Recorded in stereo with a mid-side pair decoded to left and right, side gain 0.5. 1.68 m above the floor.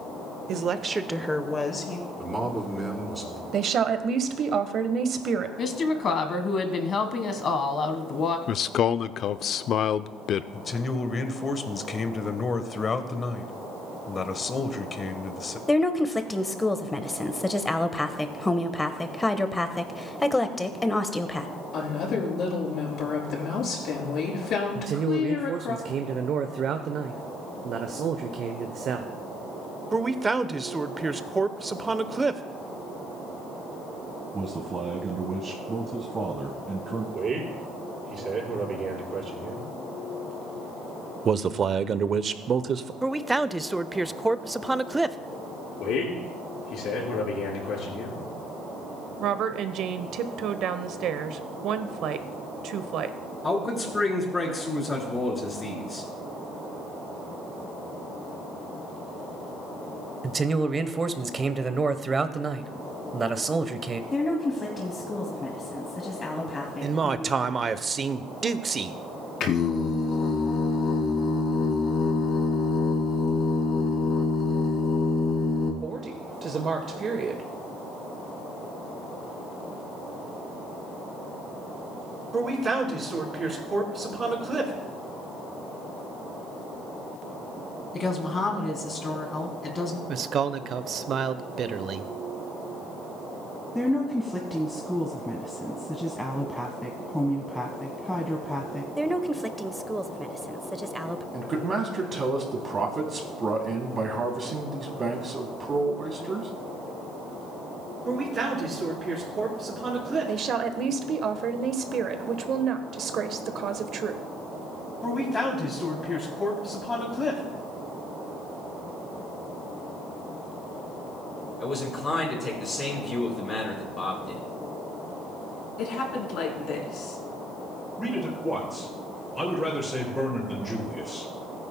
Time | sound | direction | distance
0.5 | a woman speaking | 65° right | 1.1 m
2.2 | a man speaking | 10° right | 3.5 m
3.5 | a woman speaking | 55° right | 1.2 m
5.6 | a woman speaking | 50° left | 1.5 m
8.5 | a man speaking | 60° left | 0.5 m
10.5 | a man speaking | 35° left | 1.2 m
15.7 | a woman speaking | 15° left | 1.3 m
21.7 | a woman speaking | 60° left | 5.5 m
24.8 | a man speaking | 55° right | 0.7 m
29.9 | a man speaking | 25° right | 0.9 m
34.3 | a man speaking | 30° right | 1.5 m
37.1 | a man speaking | 40° right | 5 m
41.2 | a man speaking | 45° right | 0.7 m
43.0 | a man speaking | 10° right | 0.5 m
45.8 | a man speaking | 70° left | 5.5 m
49.2 | a woman speaking | 65° right | 0.9 m
53.4 | a man speaking | 25° left | 4 m
60.2 | a man speaking | 30° right | 1.0 m
64.1 | a woman speaking | 30° left | 2.5 m
66.8 | a man speaking | 35° right | 0.7 m
69.4 | singing | 60° left | 2 m
75.8 | a woman speaking | 45° right | 1.1 m
82.3 | a man speaking | 30° right | 4.5 m
87.9 | a woman speaking | 35° left | 3 m
90.1 | a man speaking | 55° right | 0.8 m
93.8 | a woman speaking | 5° left | 1.5 m
99.0 | a woman speaking | 5° right | 1.0 m
101.3 | a man speaking | 35° right | 3 m
108.0 | a man speaking | 30° right | 4 m
110.3 | a woman speaking | 60° right | 1.2 m
115.0 | a man speaking | 25° left | 3 m
121.6 | a man speaking | 30° left | 4 m
125.8 | a woman speaking | 70° left | 4 m
128.0 | a man speaking | 5° left | 3.5 m